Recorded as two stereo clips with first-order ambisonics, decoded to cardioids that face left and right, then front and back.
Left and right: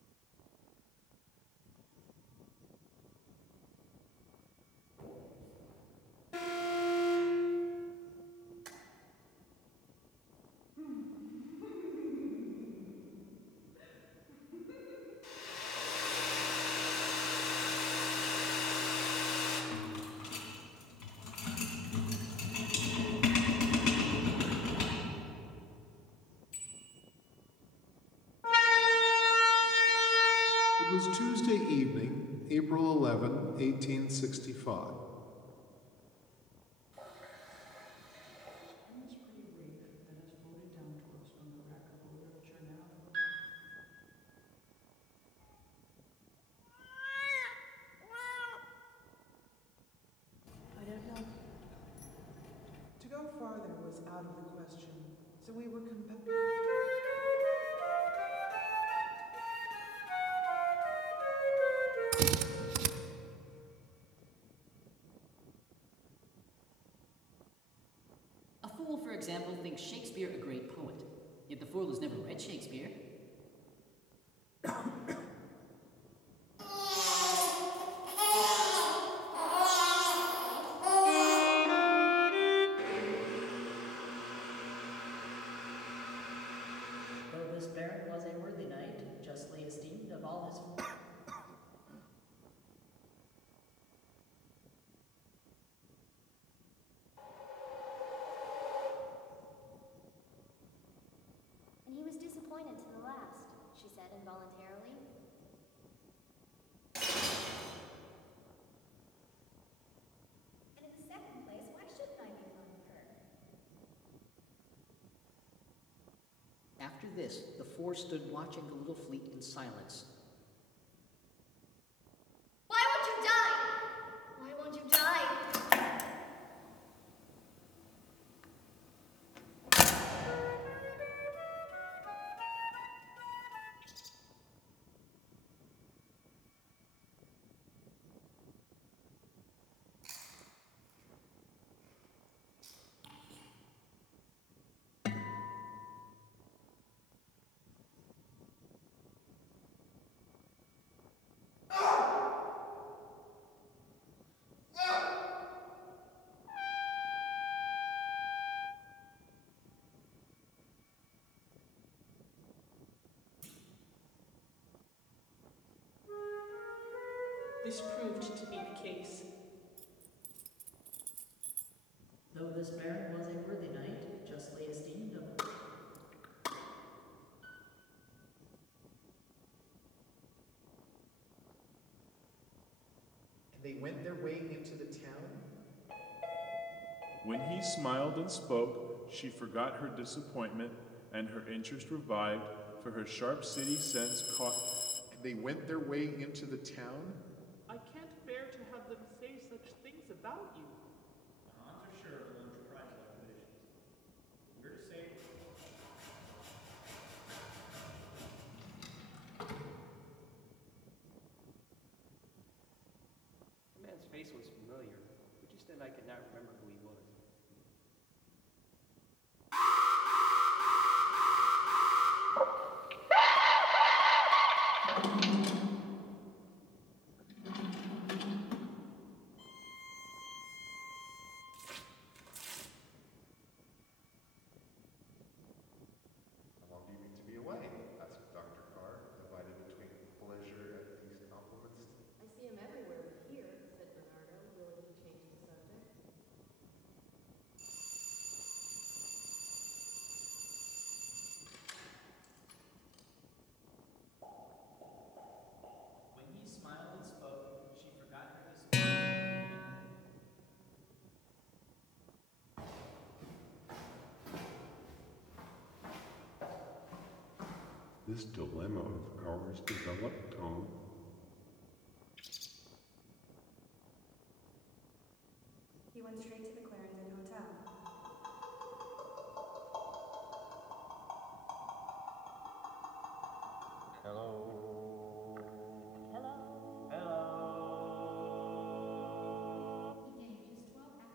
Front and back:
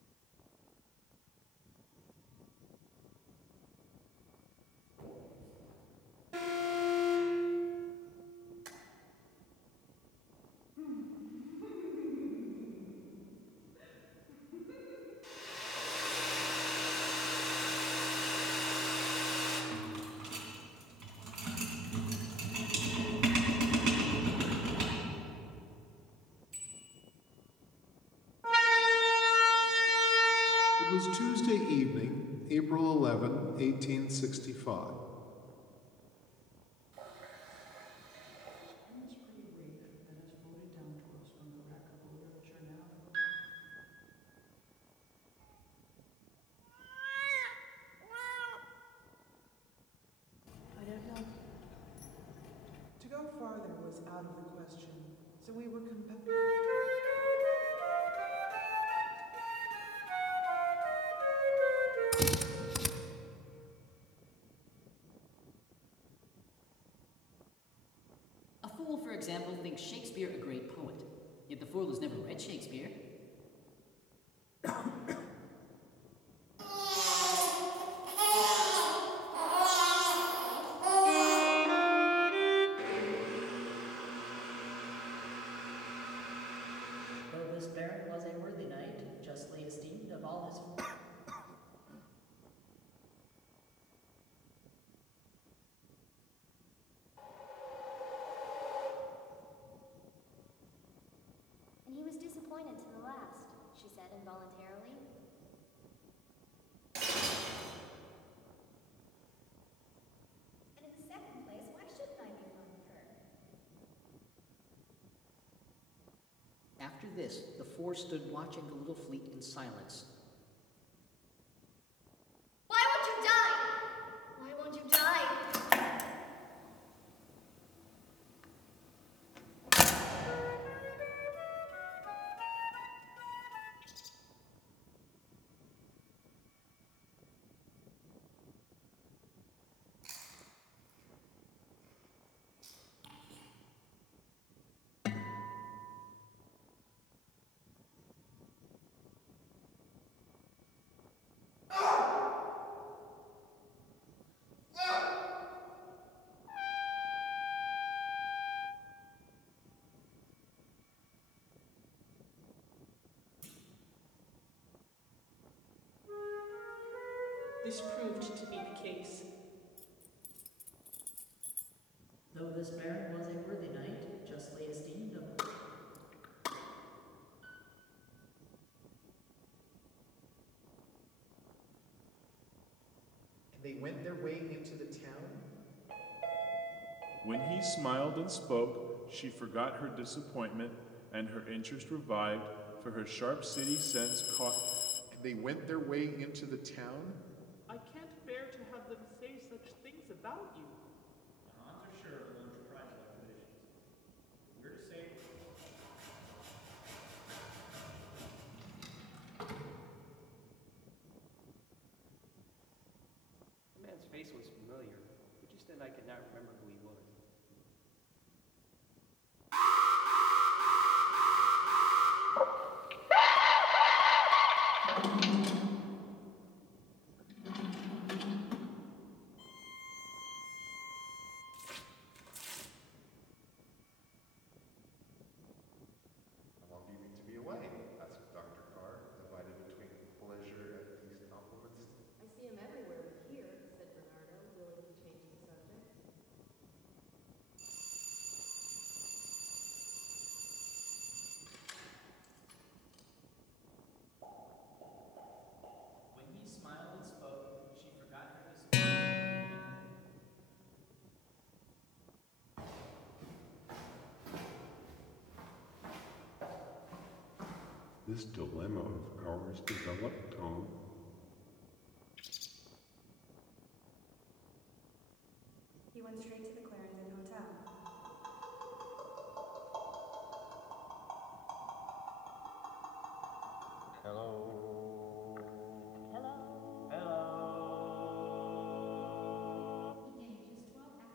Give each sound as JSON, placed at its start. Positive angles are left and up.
{"t": 5.0, "sound": "a finger snap", "azimuth_deg": -160, "distance_m": 5.0}
{"t": 6.3, "sound": "an alarm", "azimuth_deg": 140, "distance_m": 4.0}
{"t": 8.7, "sound": "tapping", "azimuth_deg": -150, "distance_m": 2.0}
{"t": 10.8, "sound": "laughter", "azimuth_deg": 115, "distance_m": 3.5}
{"t": 15.2, "sound": "a hair dryer", "azimuth_deg": 110, "distance_m": 2.5}
{"t": 19.7, "sound": "a rattle", "azimuth_deg": 135, "distance_m": 3.0}
{"t": 26.5, "sound": "a bicycle bell", "azimuth_deg": 120, "distance_m": 5.0}
{"t": 28.4, "sound": "a siren", "azimuth_deg": 105, "distance_m": 3.0}
{"t": 30.8, "sound": "a man speaking", "azimuth_deg": 50, "distance_m": 1.0}
{"t": 36.9, "sound": "a running tap", "azimuth_deg": 180, "distance_m": 1.7}
{"t": 38.8, "sound": "a woman speaking", "azimuth_deg": -160, "distance_m": 3.5}
{"t": 43.1, "sound": "a piano", "azimuth_deg": -150, "distance_m": 6.0}
{"t": 45.4, "sound": "a cat meowing", "azimuth_deg": 150, "distance_m": 0.6}
{"t": 50.5, "sound": "a child speaking", "azimuth_deg": 45, "distance_m": 1.2}
{"t": 53.0, "sound": "a woman speaking", "azimuth_deg": 165, "distance_m": 2.0}
{"t": 56.3, "sound": "a flute", "azimuth_deg": 165, "distance_m": 2.0}
{"t": 62.1, "sound": "a drill", "azimuth_deg": -95, "distance_m": 0.6}
{"t": 68.6, "sound": "a man speaking", "azimuth_deg": -35, "distance_m": 1.2}
{"t": 74.6, "sound": "a cough", "azimuth_deg": 25, "distance_m": 0.7}
{"t": 76.6, "sound": "a baby crying", "azimuth_deg": 165, "distance_m": 4.0}
{"t": 81.0, "sound": "a violin", "azimuth_deg": 115, "distance_m": 0.8}
{"t": 82.8, "sound": "a blender", "azimuth_deg": 165, "distance_m": 4.5}
{"t": 87.3, "sound": "a man speaking", "azimuth_deg": 155, "distance_m": 3.0}
{"t": 90.8, "sound": "a cough", "azimuth_deg": -140, "distance_m": 0.7}
{"t": 97.2, "sound": "a whoosh", "azimuth_deg": 70, "distance_m": 2.5}
{"t": 101.9, "sound": "a woman speaking", "azimuth_deg": 65, "distance_m": 1.7}
{"t": 107.0, "sound": "breaking glass", "azimuth_deg": 175, "distance_m": 4.0}
{"t": 110.8, "sound": "a woman speaking", "azimuth_deg": 85, "distance_m": 3.0}
{"t": 116.8, "sound": "a man speaking", "azimuth_deg": 100, "distance_m": 1.0}
{"t": 122.7, "sound": "a shout", "azimuth_deg": 35, "distance_m": 2.5}
{"t": 124.9, "sound": "a door slam", "azimuth_deg": 80, "distance_m": 0.7}
{"t": 130.2, "sound": "a flute", "azimuth_deg": 50, "distance_m": 1.0}
{"t": 133.8, "sound": "a bird", "azimuth_deg": 30, "distance_m": 1.1}
{"t": 140.0, "sound": "chewing", "azimuth_deg": -145, "distance_m": 3.5}
{"t": 143.0, "sound": "ticking", "azimuth_deg": -135, "distance_m": 4.0}
{"t": 145.1, "sound": "a guitar", "azimuth_deg": 55, "distance_m": 0.9}
{"t": 151.7, "sound": "a shout", "azimuth_deg": 115, "distance_m": 3.5}
{"t": 156.5, "sound": "a trumpet", "azimuth_deg": 50, "distance_m": 0.5}
{"t": 163.4, "sound": "a clunk", "azimuth_deg": -150, "distance_m": 3.0}
{"t": 166.1, "sound": "a flute", "azimuth_deg": 135, "distance_m": 6.0}
{"t": 167.6, "sound": "a woman speaking", "azimuth_deg": 160, "distance_m": 2.0}
{"t": 169.8, "sound": "keys jangling", "azimuth_deg": -85, "distance_m": 0.5}
{"t": 172.3, "sound": "a man speaking", "azimuth_deg": 125, "distance_m": 5.0}
{"t": 175.4, "sound": "a pop", "azimuth_deg": 55, "distance_m": 1.5}
{"t": 177.4, "sound": "a piano", "azimuth_deg": 165, "distance_m": 5.5}
{"t": 183.5, "sound": "a man speaking", "azimuth_deg": -150, "distance_m": 2.5}
{"t": 185.9, "sound": "a chime", "azimuth_deg": 165, "distance_m": 2.5}
{"t": 187.2, "sound": "a man speaking", "azimuth_deg": 170, "distance_m": 0.6}
{"t": 193.5, "sound": "a bell", "azimuth_deg": 15, "distance_m": 0.6}
{"t": 195.1, "sound": "a man speaking", "azimuth_deg": -175, "distance_m": 0.7}
{"t": 197.7, "sound": "a woman speaking", "azimuth_deg": -65, "distance_m": 0.8}
{"t": 201.4, "sound": "a man speaking", "azimuth_deg": -140, "distance_m": 4.0}
{"t": 205.2, "sound": "sawing", "azimuth_deg": 160, "distance_m": 4.0}
{"t": 208.5, "sound": "a drawer", "azimuth_deg": 130, "distance_m": 2.0}
{"t": 213.8, "sound": "a man speaking", "azimuth_deg": -170, "distance_m": 1.2}
{"t": 219.5, "sound": "an alarm", "azimuth_deg": 175, "distance_m": 3.5}
{"t": 222.4, "sound": "a scream", "azimuth_deg": 15, "distance_m": 0.6}
{"t": 224.8, "sound": "a drawer", "azimuth_deg": 80, "distance_m": 1.3}
{"t": 229.4, "sound": "a violin", "azimuth_deg": 30, "distance_m": 1.5}
{"t": 231.5, "sound": "tearing paper", "azimuth_deg": -135, "distance_m": 0.7}
{"t": 236.6, "sound": "a man speaking", "azimuth_deg": 125, "distance_m": 3.0}
{"t": 242.2, "sound": "a woman speaking", "azimuth_deg": -130, "distance_m": 1.4}
{"t": 247.6, "sound": "a bell", "azimuth_deg": -160, "distance_m": 4.0}
{"t": 251.5, "sound": "keys jangling", "azimuth_deg": 90, "distance_m": 3.5}
{"t": 254.2, "sound": "a pop", "azimuth_deg": 180, "distance_m": 6.0}
{"t": 256.1, "sound": "a man speaking", "azimuth_deg": 125, "distance_m": 4.0}
{"t": 258.7, "sound": "a guitar", "azimuth_deg": 35, "distance_m": 2.0}
{"t": 262.6, "sound": "footsteps", "azimuth_deg": -145, "distance_m": 5.5}
{"t": 268.1, "sound": "a man speaking", "azimuth_deg": 70, "distance_m": 1.0}
{"t": 269.7, "sound": "a finger snap", "azimuth_deg": 150, "distance_m": 3.0}
{"t": 272.2, "sound": "a bird", "azimuth_deg": 25, "distance_m": 1.3}
{"t": 275.9, "sound": "a woman speaking", "azimuth_deg": 180, "distance_m": 3.0}
{"t": 277.7, "sound": "tapping", "azimuth_deg": 135, "distance_m": 3.5}
{"t": 283.9, "sound": "singing", "azimuth_deg": -30, "distance_m": 0.7}
{"t": 290.0, "sound": "a woman speaking", "azimuth_deg": 110, "distance_m": 4.0}